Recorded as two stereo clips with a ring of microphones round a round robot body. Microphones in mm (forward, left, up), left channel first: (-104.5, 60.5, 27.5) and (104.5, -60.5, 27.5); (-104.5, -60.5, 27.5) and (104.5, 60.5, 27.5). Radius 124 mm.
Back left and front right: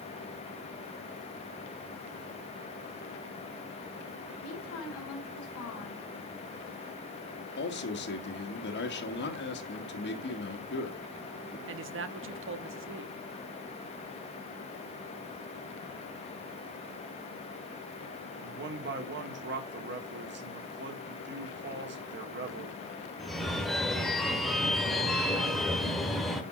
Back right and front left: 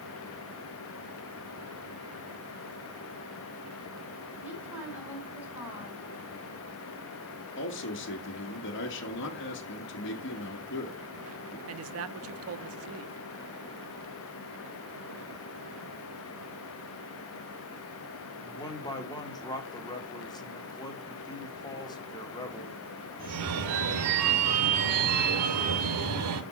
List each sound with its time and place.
4.4 s a woman speaking: 110° left, 5 m
7.6 s a man speaking: 175° right, 1.6 m
11.7 s a man speaking: 5° left, 1.1 m
18.4 s a man speaking: 75° right, 2 m
23.2 s a phone ringing: 60° left, 1.4 m